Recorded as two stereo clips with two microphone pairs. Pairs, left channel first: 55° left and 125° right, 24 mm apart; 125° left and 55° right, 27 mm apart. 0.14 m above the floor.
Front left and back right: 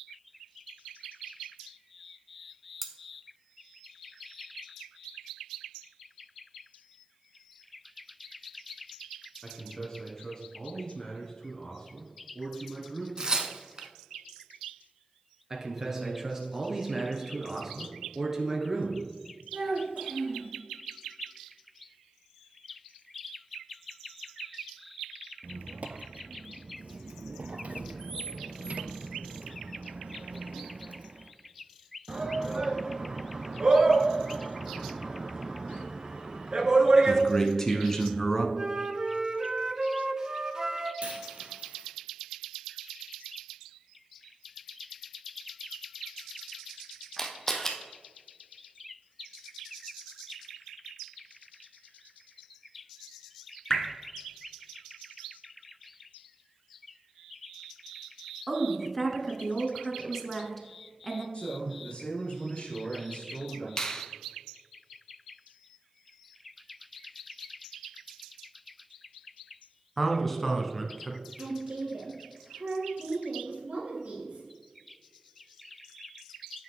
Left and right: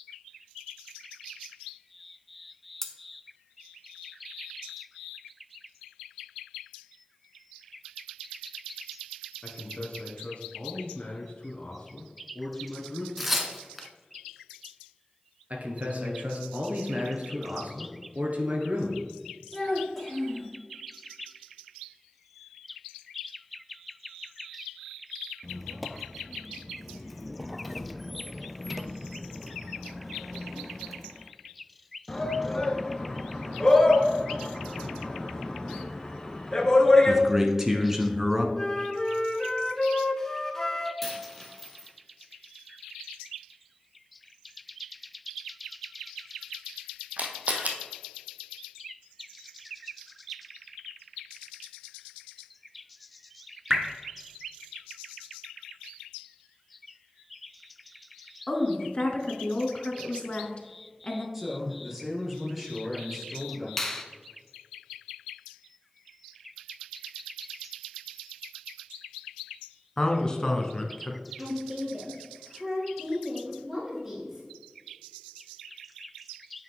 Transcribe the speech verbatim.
I confess I trust all these matters to an officer or to my group. I confess I trust all these matters to an officer or to my groom. With great tears in her eyes. Only the fabric of the old carpet was left, and then... So, the sailors went ashore and strolled back. Proud astonishment kept... And David, her David was one of these.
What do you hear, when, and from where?
2.8 s cutlery clinking: 175° left, 0.9 m
9.4 s a man speaking: 110° left, 1.6 m
13.2 s tearing paper: 130° right, 1.2 m
15.5 s a man speaking: 60° right, 1.9 m
19.5 s a child speaking: 145° right, 3.5 m
25.4 s a squeak: 145° right, 0.6 m
32.1 s a shout: 170° right, 1.7 m
37.1 s a man speaking: 5° left, 1.2 m
38.6 s a flute: 170° right, 0.7 m
41.0 s a dropped coin: 150° right, 1.8 m
47.2 s a camera shutter: 20° right, 1.3 m
53.7 s dripping: straight ahead, 1.4 m
58.5 s a woman speaking: 135° left, 1.5 m
61.3 s a man speaking: 25° left, 2.5 m
63.8 s a finger snap: 65° left, 1.0 m
70.0 s a man speaking: 135° left, 1.2 m
71.4 s a woman speaking: 130° right, 3.5 m